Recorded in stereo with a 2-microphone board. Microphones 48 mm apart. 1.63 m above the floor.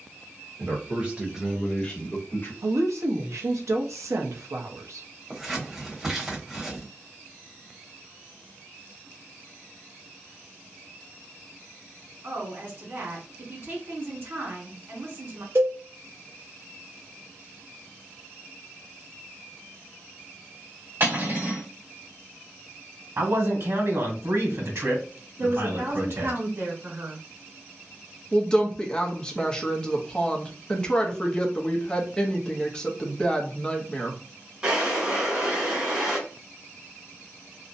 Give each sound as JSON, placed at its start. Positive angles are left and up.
{"t": 0.6, "sound": "a man speaking", "side_deg": -45, "distance_m": 1.2}
{"t": 2.6, "sound": "a woman speaking", "side_deg": -75, "distance_m": 0.7}
{"t": 5.3, "sound": "scissors", "side_deg": -5, "distance_m": 0.9}
{"t": 12.2, "sound": "a woman speaking", "side_deg": -50, "distance_m": 1.2}
{"t": 15.6, "sound": "a cowbell", "side_deg": -50, "distance_m": 1.3}
{"t": 21.0, "sound": "cutlery clinking", "side_deg": -50, "distance_m": 1.5}
{"t": 23.2, "sound": "a man speaking", "side_deg": -60, "distance_m": 1.3}
{"t": 25.4, "sound": "a woman speaking", "side_deg": -55, "distance_m": 1.2}
{"t": 28.3, "sound": "a woman speaking", "side_deg": 15, "distance_m": 0.6}
{"t": 34.6, "sound": "a drawer", "side_deg": -15, "distance_m": 1.5}